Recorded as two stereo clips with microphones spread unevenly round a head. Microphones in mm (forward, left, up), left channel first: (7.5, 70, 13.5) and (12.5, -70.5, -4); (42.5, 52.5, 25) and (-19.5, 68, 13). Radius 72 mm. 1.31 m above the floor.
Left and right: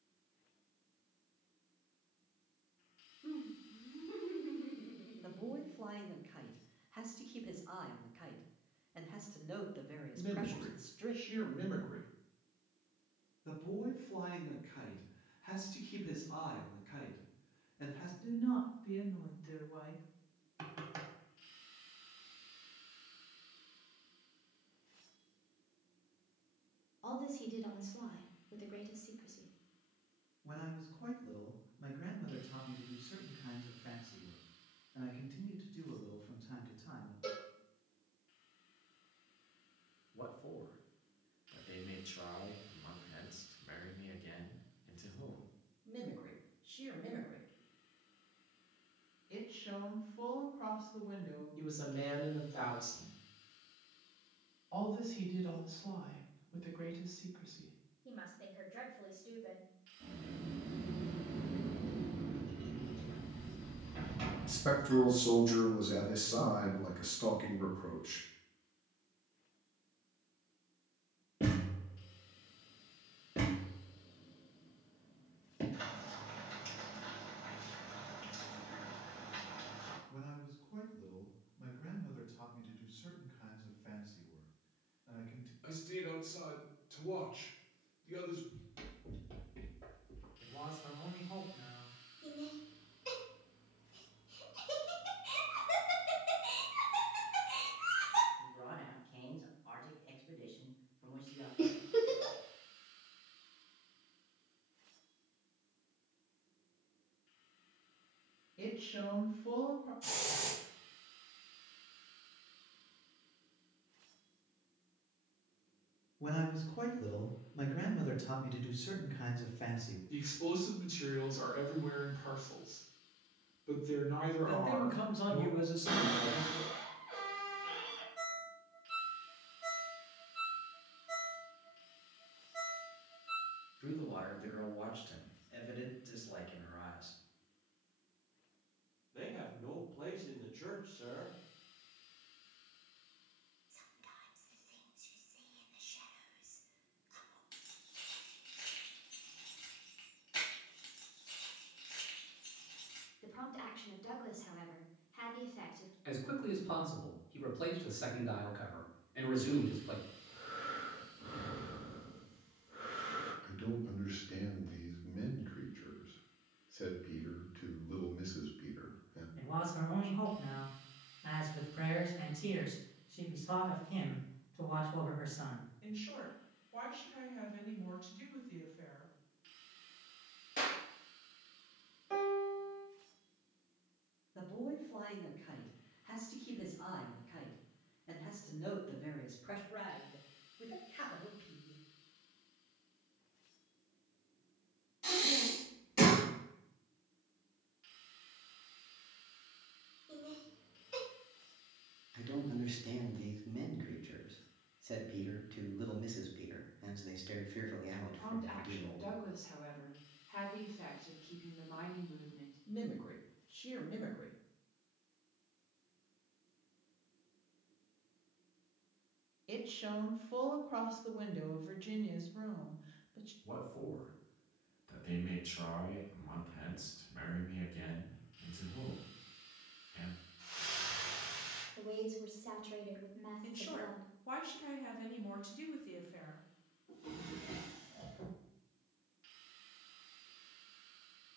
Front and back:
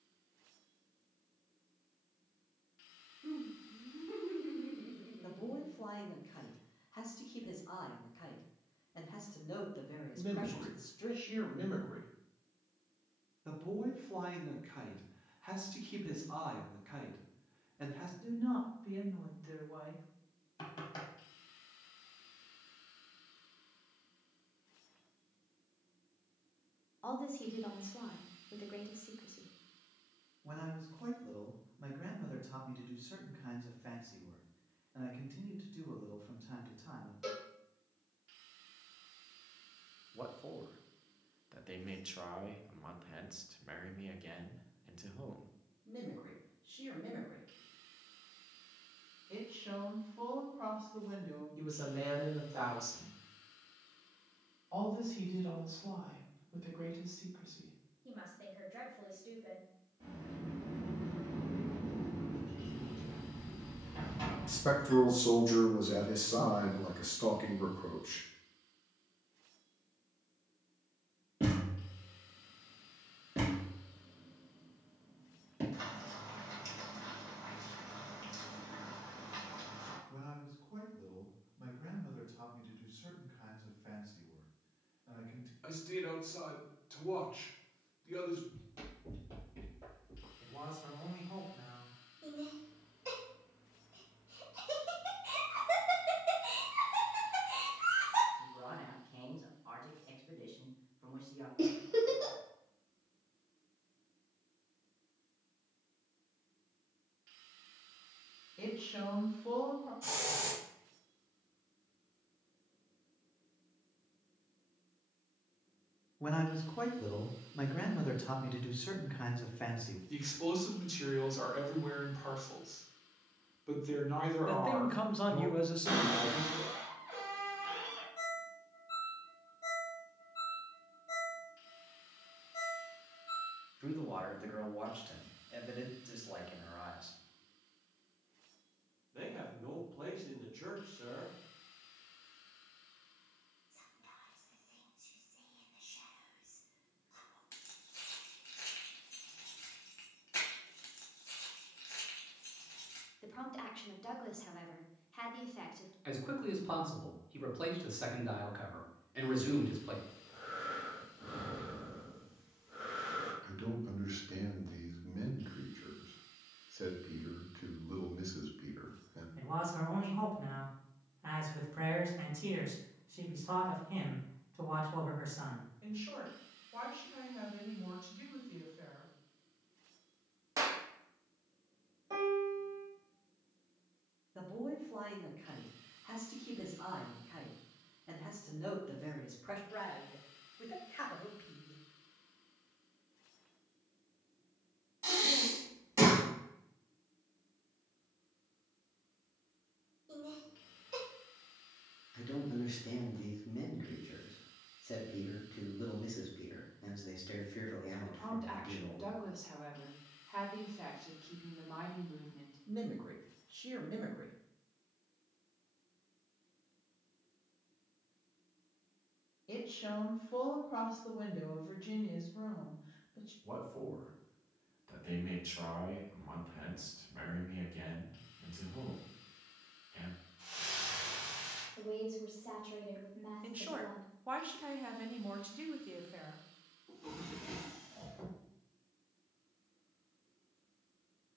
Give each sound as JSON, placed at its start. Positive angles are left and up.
{"t": 3.2, "sound": "laughter", "azimuth_deg": 150, "distance_m": 1.1}
{"t": 5.2, "sound": "a man speaking", "azimuth_deg": -10, "distance_m": 0.5}
{"t": 10.1, "sound": "a man speaking", "azimuth_deg": 180, "distance_m": 1.1}
{"t": 13.4, "sound": "a man speaking", "azimuth_deg": 100, "distance_m": 0.8}
{"t": 18.2, "sound": "a woman speaking", "azimuth_deg": 125, "distance_m": 1.5}
{"t": 20.6, "sound": "knocking", "azimuth_deg": -20, "distance_m": 0.5}
{"t": 27.0, "sound": "a woman speaking", "azimuth_deg": 50, "distance_m": 0.6}
{"t": 30.4, "sound": "a man speaking", "azimuth_deg": 115, "distance_m": 1.1}
{"t": 37.2, "sound": "a cowbell", "azimuth_deg": 70, "distance_m": 1.0}
{"t": 40.1, "sound": "a man speaking", "azimuth_deg": 85, "distance_m": 0.5}
{"t": 45.9, "sound": "a man speaking", "azimuth_deg": -170, "distance_m": 0.9}
{"t": 49.3, "sound": "a woman speaking", "azimuth_deg": 105, "distance_m": 1.5}
{"t": 51.6, "sound": "a woman speaking", "azimuth_deg": 155, "distance_m": 1.0}
{"t": 54.7, "sound": "a woman speaking", "azimuth_deg": 125, "distance_m": 1.7}
{"t": 58.0, "sound": "a woman speaking", "azimuth_deg": 135, "distance_m": 0.8}
{"t": 60.0, "sound": "a sliding door", "azimuth_deg": 180, "distance_m": 1.4}
{"t": 64.5, "sound": "a man speaking", "azimuth_deg": 35, "distance_m": 0.7}
{"t": 71.4, "sound": "a thud", "azimuth_deg": 135, "distance_m": 1.4}
{"t": 75.7, "sound": "frying", "azimuth_deg": 140, "distance_m": 1.2}
{"t": 80.1, "sound": "a man speaking", "azimuth_deg": 135, "distance_m": 1.6}
{"t": 85.6, "sound": "a man speaking", "azimuth_deg": 55, "distance_m": 1.3}
{"t": 88.5, "sound": "running footsteps", "azimuth_deg": -135, "distance_m": 1.5}
{"t": 90.4, "sound": "a man speaking", "azimuth_deg": 165, "distance_m": 1.3}
{"t": 92.2, "sound": "laughter", "azimuth_deg": 130, "distance_m": 1.6}
{"t": 98.4, "sound": "a man speaking", "azimuth_deg": 145, "distance_m": 1.4}
{"t": 101.6, "sound": "a giggle", "azimuth_deg": 130, "distance_m": 1.2}
{"t": 108.6, "sound": "a woman speaking", "azimuth_deg": 55, "distance_m": 0.9}
{"t": 110.0, "sound": "a hiss", "azimuth_deg": 125, "distance_m": 2.0}
{"t": 116.2, "sound": "a man speaking", "azimuth_deg": 60, "distance_m": 0.6}
{"t": 120.1, "sound": "a man speaking", "azimuth_deg": 80, "distance_m": 1.0}
{"t": 124.5, "sound": "a man speaking", "azimuth_deg": 60, "distance_m": 0.5}
{"t": 125.8, "sound": "a cupboard door", "azimuth_deg": 115, "distance_m": 1.9}
{"t": 128.2, "sound": "a ringtone", "azimuth_deg": 10, "distance_m": 0.5}
{"t": 133.8, "sound": "a man speaking", "azimuth_deg": 90, "distance_m": 1.0}
{"t": 139.1, "sound": "a man speaking", "azimuth_deg": 170, "distance_m": 0.8}
{"t": 143.7, "sound": "whispering", "azimuth_deg": -70, "distance_m": 0.6}
{"t": 147.5, "sound": "keys jangling", "azimuth_deg": 30, "distance_m": 0.7}
{"t": 153.2, "sound": "a woman speaking", "azimuth_deg": 70, "distance_m": 0.7}
{"t": 156.1, "sound": "a man speaking", "azimuth_deg": 95, "distance_m": 1.0}
{"t": 160.1, "sound": "breathing", "azimuth_deg": 80, "distance_m": 1.3}
{"t": 163.4, "sound": "a man speaking", "azimuth_deg": 135, "distance_m": 0.7}
{"t": 169.3, "sound": "a man speaking", "azimuth_deg": 120, "distance_m": 1.3}
{"t": 175.8, "sound": "a woman speaking", "azimuth_deg": 120, "distance_m": 1.8}
{"t": 180.6, "sound": "a clap", "azimuth_deg": 130, "distance_m": 0.6}
{"t": 182.1, "sound": "a piano", "azimuth_deg": 180, "distance_m": 0.6}
{"t": 184.3, "sound": "a man speaking", "azimuth_deg": 105, "distance_m": 0.9}
{"t": 189.7, "sound": "a man speaking", "azimuth_deg": 40, "distance_m": 0.7}
{"t": 195.0, "sound": "breathing", "azimuth_deg": 115, "distance_m": 2.0}
{"t": 200.1, "sound": "laughter", "azimuth_deg": 175, "distance_m": 1.4}
{"t": 202.1, "sound": "a man speaking", "azimuth_deg": -40, "distance_m": 0.6}
{"t": 208.1, "sound": "a woman speaking", "azimuth_deg": 80, "distance_m": 1.1}
{"t": 212.7, "sound": "a man speaking", "azimuth_deg": 145, "distance_m": 0.7}
{"t": 219.5, "sound": "a woman speaking", "azimuth_deg": -40, "distance_m": 0.5}
{"t": 223.4, "sound": "a man speaking", "azimuth_deg": 120, "distance_m": 1.9}
{"t": 230.4, "sound": "a splash", "azimuth_deg": 85, "distance_m": 0.8}
{"t": 231.8, "sound": "a woman speaking", "azimuth_deg": -75, "distance_m": 0.6}
{"t": 233.4, "sound": "a woman speaking", "azimuth_deg": 110, "distance_m": 0.5}
{"t": 236.9, "sound": "a drawer", "azimuth_deg": 70, "distance_m": 1.2}